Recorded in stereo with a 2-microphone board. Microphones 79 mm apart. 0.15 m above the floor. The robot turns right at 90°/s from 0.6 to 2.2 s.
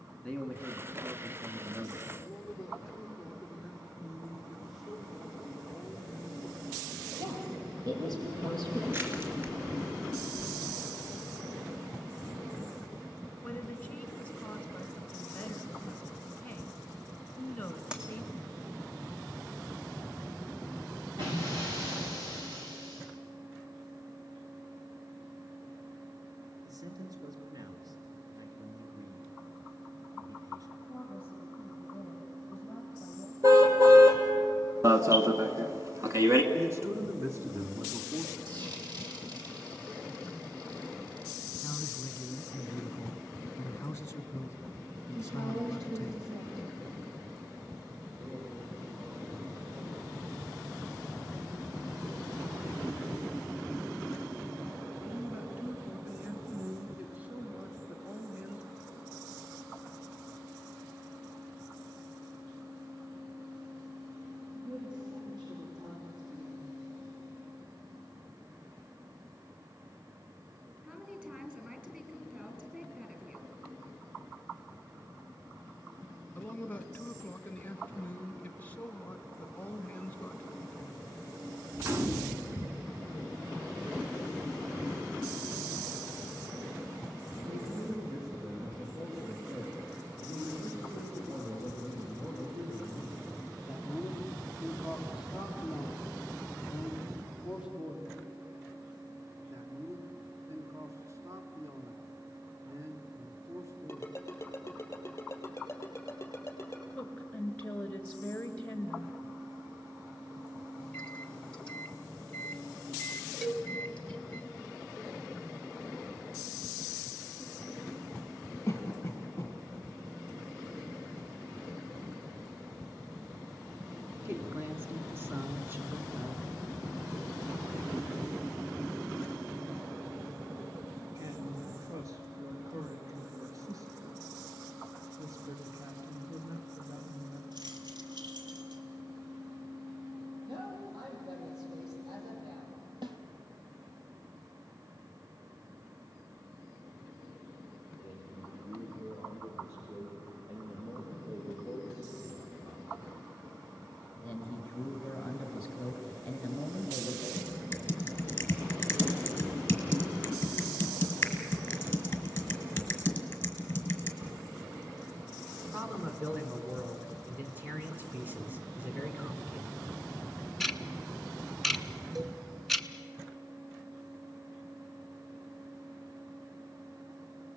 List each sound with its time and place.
0.2 s a man speaking: 160° left, 1.5 m; by 2.1 s 65° right, 1.5 m
2.2 s a man speaking: 5° right (ahead or behind), 6.5 m
7.2 s a woman speaking: 55° right (ahead or behind), 5.5 m
8.9 s crushing: 30° right (ahead or behind), 2.5 m
13.4 s a woman speaking: 20° left (ahead or behind), 1.4 m
17.9 s a dropped coin: 10° right (ahead or behind), 2.0 m
21.2 s breaking glass: 80° right, 9.5 m
26.6 s a man speaking: 55° right (ahead or behind), 2.5 m
30.8 s a woman speaking: 20° left (ahead or behind), 2.5 m
33.4 s a car horn: 40° right (ahead or behind), 3 m
34.8 s an alarm: 40° right (ahead or behind), 1.5 m
36.5 s a man speaking: 35° right (ahead or behind), 2 m
38.5 s frying: 60° right (ahead or behind), 4.5 m
41.6 s a man speaking: 25° left (ahead or behind), 1.3 m
45.1 s a woman speaking: 75° right (ahead or behind), 5.5 m
48.1 s a man speaking: 45° right (ahead or behind), 8 m
55.0 s a man speaking: 20° right (ahead or behind), 1.3 m
64.5 s a woman speaking: 75° right (ahead or behind), 6 m
70.8 s a woman speaking: 20° right (ahead or behind), 3 m
76.3 s a man speaking: 20° left (ahead or behind), 1.1 m
81.7 s a gunshot: 35° right (ahead or behind), 1.5 m
87.5 s a man speaking: 40° right (ahead or behind), 5 m
93.5 s a man speaking: 15° right (ahead or behind), 4.5 m
99.4 s a man speaking: 40° right (ahead or behind), 1.8 m
103.9 s a ringtone: 30° left (ahead or behind), 3.5 m
106.9 s a woman speaking: 20° left (ahead or behind), 1.8 m
110.8 s a microwave: 15° left (ahead or behind), 1.6 m
113.4 s a cowbell: 10° right (ahead or behind), 1.4 m
118.7 s a cough: 25° left (ahead or behind), 2 m
124.2 s a woman speaking: 30° right (ahead or behind), 1.3 m
131.2 s a woman speaking: 45° right (ahead or behind), 2 m
137.5 s keys jangling: 70° right (ahead or behind), 2 m
140.4 s a woman speaking: 75° right (ahead or behind), 6.5 m
143.0 s a snare drum: 75° right (ahead or behind), 1.9 m
148.0 s a man speaking: 45° right (ahead or behind), 8.5 m
154.2 s a man speaking: 20° left (ahead or behind), 2.5 m
157.4 s typing on a keyboard: 25° left (ahead or behind), 1.9 m
164.2 s a crack: 65° right (ahead or behind), 6 m
165.7 s a man speaking: 25° right (ahead or behind), 1.9 m
170.6 s ticking: centre (ahead or behind), 0.9 m
172.2 s a cowbell: 60° right (ahead or behind), 1.8 m